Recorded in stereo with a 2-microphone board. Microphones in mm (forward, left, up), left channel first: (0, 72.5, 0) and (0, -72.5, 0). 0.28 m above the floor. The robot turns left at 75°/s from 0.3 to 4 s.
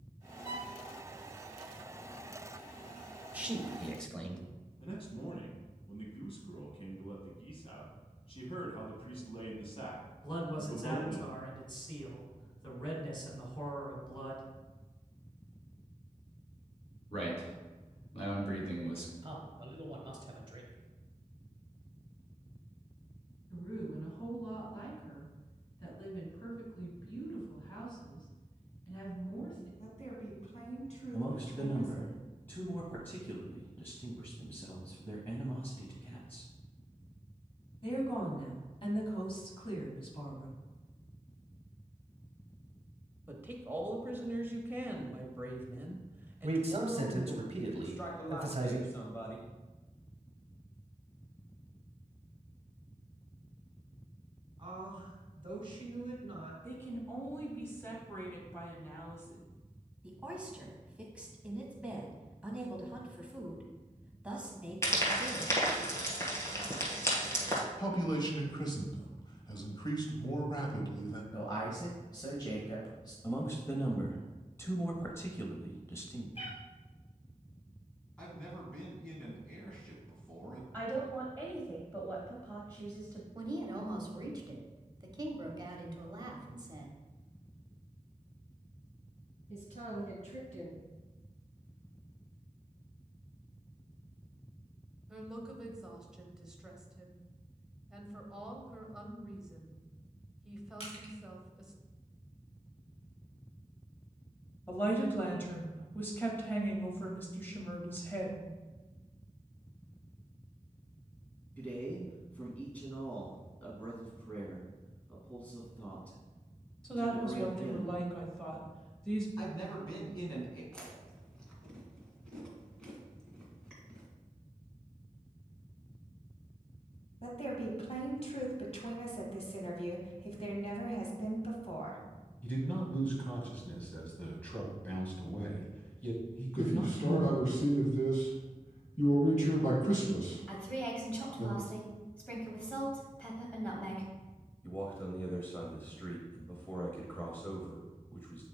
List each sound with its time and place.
0.5 s a violin: 40° left (ahead or behind), 0.7 m; by 0.8 s 25° left (ahead or behind), 0.7 m
3.3 s a man speaking: 10° right (ahead or behind), 0.9 m; by 4.4 s 5° left (ahead or behind), 0.9 m
4.8 s a man speaking: 40° left (ahead or behind), 1.9 m
10.2 s a man speaking: 35° left (ahead or behind), 2.5 m
17.1 s a man speaking: 45° left (ahead or behind), 3 m
19.2 s a man speaking: 30° right (ahead or behind), 1.5 m
23.5 s a woman speaking: 30° left (ahead or behind), 3.5 m
29.8 s a woman speaking: 55° left (ahead or behind), 2.5 m
31.1 s a man speaking: 15° left (ahead or behind), 1.4 m
37.8 s a woman speaking: 40° left (ahead or behind), 2 m
43.3 s a woman speaking: 15° right (ahead or behind), 0.9 m
46.4 s a man speaking: 45° right (ahead or behind), 1.3 m
47.8 s a man speaking: 20° left (ahead or behind), 1.1 m
54.6 s a woman speaking: 35° right (ahead or behind), 2 m
56.6 s a woman speaking: 15° left (ahead or behind), 1.7 m
60.0 s a woman speaking: 10° right (ahead or behind), 1.5 m
64.8 s frying: 20° left (ahead or behind), 1.6 m
67.8 s a man speaking: 30° left (ahead or behind), 1.1 m
71.3 s a man speaking: 30° left (ahead or behind), 1.1 m
73.2 s a man speaking: 20° left (ahead or behind), 0.9 m
76.3 s a cat meowing: 45° left (ahead or behind), 2 m
78.2 s a man speaking: 5° left (ahead or behind), 1.9 m
80.7 s a woman speaking: 15° left (ahead or behind), 1.1 m
83.3 s a woman speaking: 30° right (ahead or behind), 1.1 m
89.5 s a woman speaking: 55° left (ahead or behind), 2 m
95.1 s a woman speaking: 5° right (ahead or behind), 1.2 m
100.8 s crushing: 45° left (ahead or behind), 1.7 m
104.7 s a woman speaking: 15° left (ahead or behind), 1.6 m
111.6 s a man speaking: 10° left (ahead or behind), 2 m
116.8 s a woman speaking: 5° left (ahead or behind), 1.4 m
119.4 s a man speaking: 30° left (ahead or behind), 3 m
120.7 s chewing: 5° left (ahead or behind), 1.9 m
127.2 s a woman speaking: 45° left (ahead or behind), 1.5 m
132.4 s a man speaking: 10° left (ahead or behind), 1.7 m
136.6 s a man speaking: 60° left (ahead or behind), 2 m
140.5 s a woman speaking: 10° left (ahead or behind), 1.9 m
144.6 s a man speaking: 15° left (ahead or behind), 0.9 m